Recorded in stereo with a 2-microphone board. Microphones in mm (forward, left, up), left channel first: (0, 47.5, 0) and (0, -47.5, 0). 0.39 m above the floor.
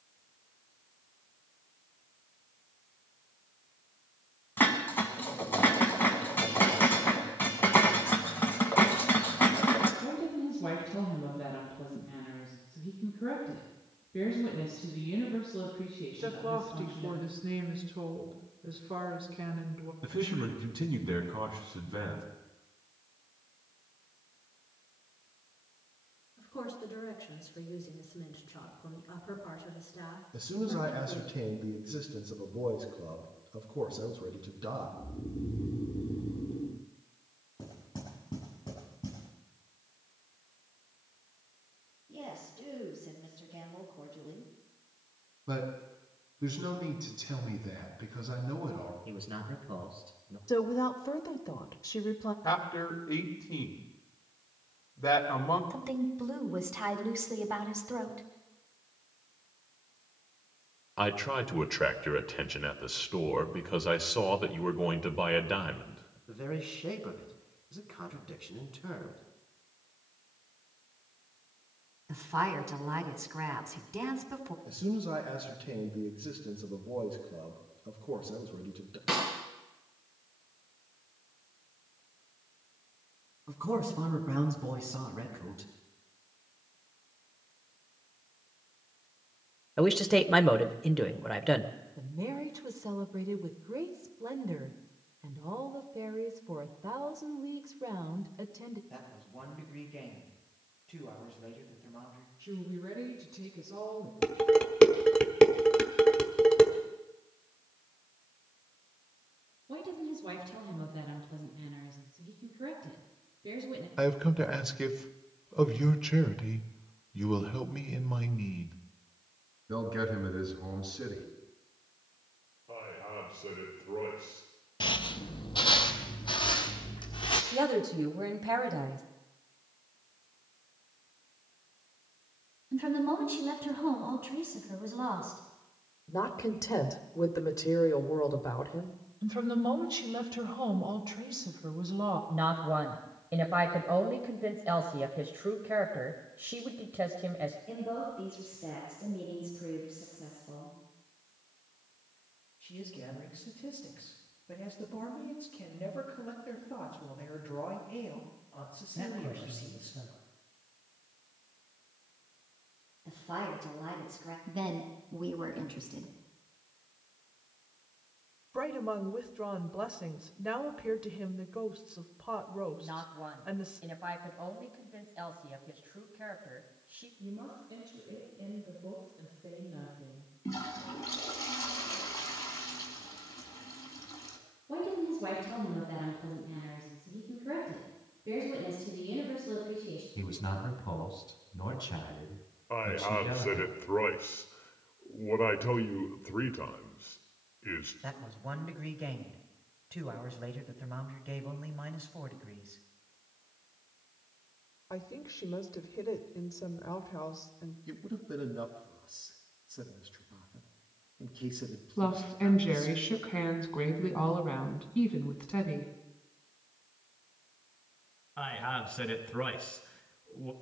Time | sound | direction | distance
4.6 | dishes clattering | 20° left (ahead or behind) | 1.8 m
10.0 | a woman speaking | 10° left (ahead or behind) | 5.5 m
16.2 | a woman speaking | 70° right (ahead or behind) | 3.5 m
20.0 | a man speaking | 60° right (ahead or behind) | 4.5 m
26.4 | a woman speaking | 35° left (ahead or behind) | 4.5 m
30.3 | a man speaking | 55° right (ahead or behind) | 4 m
35.0 | snoring | 50° left (ahead or behind) | 2 m
37.6 | knocking | 45° left (ahead or behind) | 7 m
42.1 | a woman speaking | 35° right (ahead or behind) | 9 m
45.5 | a man speaking | 50° right (ahead or behind) | 4.5 m
49.0 | a man speaking | 70° right (ahead or behind) | 4 m
50.5 | a woman speaking | 40° left (ahead or behind) | 1.2 m
52.4 | a man speaking | 40° left (ahead or behind) | 1.7 m
55.7 | a woman speaking | 25° right (ahead or behind) | 2.5 m
61.0 | a man speaking | centre (ahead or behind) | 1.2 m
66.3 | a man speaking | 5° right (ahead or behind) | 3 m
72.1 | a woman speaking | 30° right (ahead or behind) | 2.5 m
74.7 | a man speaking | 70° right (ahead or behind) | 4.5 m
79.1 | a snare drum | 5° right (ahead or behind) | 8 m
83.5 | a man speaking | 30° right (ahead or behind) | 4 m
89.8 | a man speaking | centre (ahead or behind) | 0.9 m
92.0 | a woman speaking | 35° right (ahead or behind) | 1.3 m
98.9 | a man speaking | 5° left (ahead or behind) | 8.5 m
102.4 | a woman speaking | 40° right (ahead or behind) | 4 m
104.2 | dishes clattering | 10° left (ahead or behind) | 1.1 m
109.7 | a woman speaking | 55° right (ahead or behind) | 6 m
114.0 | a man speaking | 5° right (ahead or behind) | 1.2 m
119.7 | a man speaking | 55° right (ahead or behind) | 3.5 m
122.7 | a man speaking | 60° right (ahead or behind) | 10 m
124.8 | footsteps | 60° left (ahead or behind) | 0.6 m
127.5 | a woman speaking | 50° right (ahead or behind) | 2 m
132.7 | a woman speaking | 25° right (ahead or behind) | 3 m
136.1 | a woman speaking | 35° left (ahead or behind) | 1.3 m
139.2 | a woman speaking | 50° right (ahead or behind) | 2.0 m
142.3 | a woman speaking | 25° right (ahead or behind) | 1.3 m
147.7 | a woman speaking | 15° right (ahead or behind) | 6 m
152.6 | a man speaking | 15° left (ahead or behind) | 8.5 m
158.9 | a man speaking | 25° right (ahead or behind) | 3 m
163.1 | a woman speaking | 35° right (ahead or behind) | 9 m
164.5 | a woman speaking | 60° right (ahead or behind) | 3 m
168.5 | a woman speaking | 10° right (ahead or behind) | 1.2 m
172.8 | a woman speaking | 20° right (ahead or behind) | 2.5 m
177.2 | a woman speaking | 45° right (ahead or behind) | 6 m
180.4 | a toilet flushing | 35° left (ahead or behind) | 2.5 m
184.7 | a woman speaking | 35° right (ahead or behind) | 9 m
190.2 | a man speaking | 45° left (ahead or behind) | 4 m
192.7 | a man speaking | 25° left (ahead or behind) | 1.0 m
198.0 | a man speaking | 25° right (ahead or behind) | 2.5 m
204.9 | a woman speaking | 40° left (ahead or behind) | 1.1 m
207.9 | a man speaking | 55° right (ahead or behind) | 3 m
212.0 | a woman speaking | 10° left (ahead or behind) | 3 m
218.4 | a man speaking | 5° left (ahead or behind) | 1.6 m